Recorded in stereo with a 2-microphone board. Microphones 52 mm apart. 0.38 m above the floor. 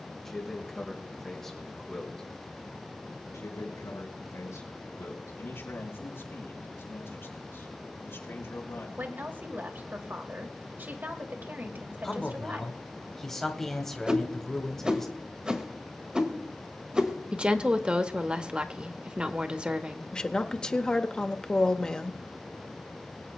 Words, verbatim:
She had then covered her face with a quilt. She had then covered her face with a quilt. Each ran full speed at his mental steps. The stranger arrived. When Elsie left her father, she found that the Carringtons had Humbled just arrived. Now, he sought the answer amid the ruins of his... Be gentle with those who are less lucky, if not more deserving. We should not be too hard upon the poor old man.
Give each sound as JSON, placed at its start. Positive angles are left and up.
{"t": 0.2, "sound": "a man speaking", "side_deg": 10, "distance_m": 3.5}
{"t": 3.3, "sound": "a man speaking", "side_deg": 80, "distance_m": 5.0}
{"t": 5.4, "sound": "a man speaking", "side_deg": 50, "distance_m": 5.5}
{"t": 9.0, "sound": "a woman speaking", "side_deg": -40, "distance_m": 1.8}
{"t": 12.0, "sound": "a man speaking", "side_deg": 10, "distance_m": 1.3}
{"t": 14.1, "sound": "a whoosh", "side_deg": -15, "distance_m": 1.4}
{"t": 17.3, "sound": "a woman speaking", "side_deg": -20, "distance_m": 0.9}
{"t": 20.1, "sound": "a woman speaking", "side_deg": 15, "distance_m": 0.9}